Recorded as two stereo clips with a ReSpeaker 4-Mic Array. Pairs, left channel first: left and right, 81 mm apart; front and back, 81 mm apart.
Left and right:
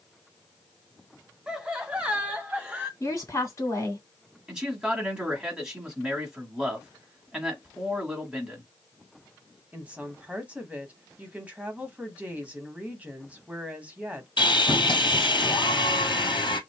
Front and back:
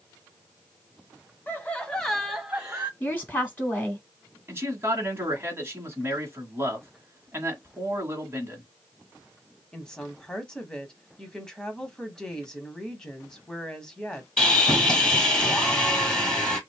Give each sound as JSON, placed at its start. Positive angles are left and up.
{"t": 1.5, "sound": "laughter", "azimuth_deg": -25, "distance_m": 1.2}
{"t": 3.0, "sound": "a woman speaking", "azimuth_deg": 55, "distance_m": 1.8}
{"t": 4.5, "sound": "a man speaking", "azimuth_deg": -165, "distance_m": 1.3}
{"t": 9.7, "sound": "a woman speaking", "azimuth_deg": -60, "distance_m": 1.1}
{"t": 14.4, "sound": "sawing", "azimuth_deg": 80, "distance_m": 1.5}